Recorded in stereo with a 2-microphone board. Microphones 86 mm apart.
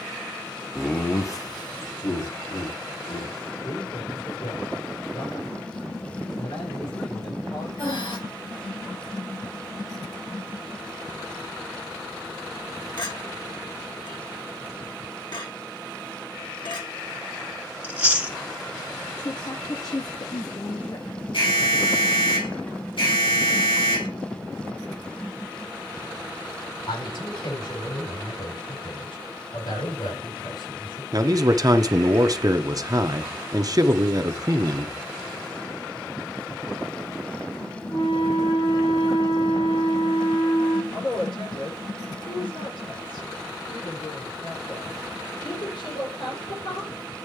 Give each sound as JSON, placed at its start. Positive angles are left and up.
{"t": 0.8, "sound": "laughter", "side_deg": 0, "distance_m": 0.8}
{"t": 3.6, "sound": "a man speaking", "side_deg": 75, "distance_m": 5.0}
{"t": 7.8, "sound": "breathing", "side_deg": 75, "distance_m": 5.0}
{"t": 13.0, "sound": "a clink", "side_deg": 60, "distance_m": 2.5}
{"t": 17.8, "sound": "chewing", "side_deg": -20, "distance_m": 2.5}
{"t": 19.2, "sound": "a woman speaking", "side_deg": 55, "distance_m": 1.0}
{"t": 21.3, "sound": "an alarm", "side_deg": 75, "distance_m": 2.5}
{"t": 26.9, "sound": "a man speaking", "side_deg": 75, "distance_m": 6.5}
{"t": 31.1, "sound": "a man speaking", "side_deg": -45, "distance_m": 0.8}
{"t": 37.9, "sound": "a flute", "side_deg": 80, "distance_m": 5.0}
{"t": 40.9, "sound": "a woman speaking", "side_deg": 80, "distance_m": 4.5}
{"t": 45.4, "sound": "a woman speaking", "side_deg": 75, "distance_m": 6.5}